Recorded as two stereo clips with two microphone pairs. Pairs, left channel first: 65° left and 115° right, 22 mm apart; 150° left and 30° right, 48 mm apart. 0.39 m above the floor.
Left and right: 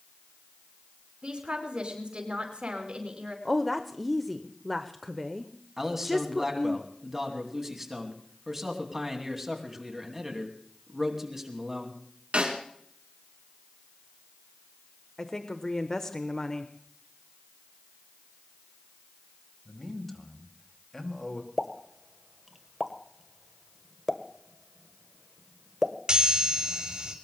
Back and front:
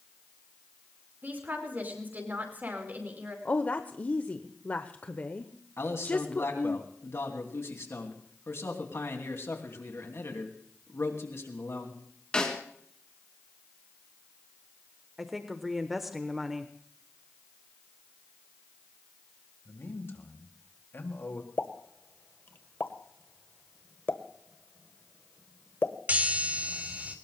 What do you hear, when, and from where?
1.2 s a woman speaking: 80° right, 4.5 m
3.5 s a woman speaking: 150° left, 0.9 m
5.8 s a man speaking: 170° left, 2.5 m
12.3 s a snare drum: 140° right, 3 m
15.2 s a woman speaking: 50° left, 1.0 m
19.6 s a man speaking: 140° left, 2 m
21.6 s a pop: 170° left, 1.3 m
26.1 s a chime: 75° right, 2.5 m